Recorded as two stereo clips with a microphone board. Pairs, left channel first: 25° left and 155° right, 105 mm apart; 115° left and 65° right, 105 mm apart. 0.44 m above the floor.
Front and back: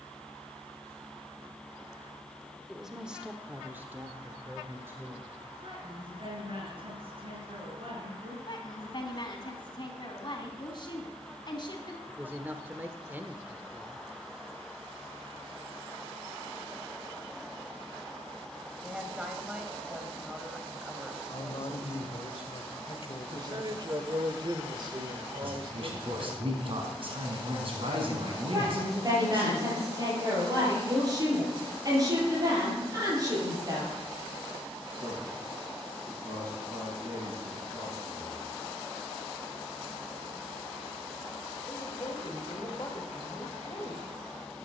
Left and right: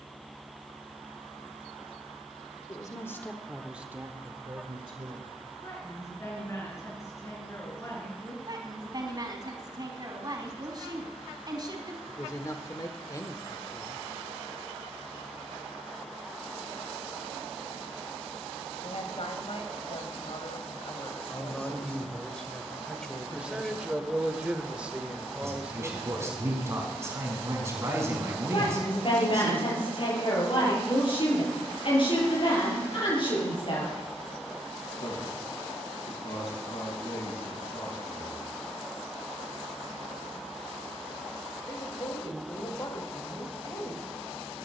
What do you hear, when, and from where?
2.7 s a woman speaking: 115° left, 1.3 m; by 5.3 s 90° right, 2 m
5.6 s a woman speaking: 175° left, 5 m
8.5 s a woman speaking: 20° right, 3 m
12.1 s a man speaking: 145° left, 1.0 m
18.8 s a woman speaking: 125° left, 1.8 m
21.3 s a man speaking: 30° left, 1.4 m
23.3 s a man speaking: 145° right, 1.2 m
25.4 s a man speaking: 130° right, 4.5 m
28.5 s a woman speaking: 150° left, 8.5 m
35.0 s a man speaking: 145° left, 9 m
41.7 s a woman speaking: 75° left, 3 m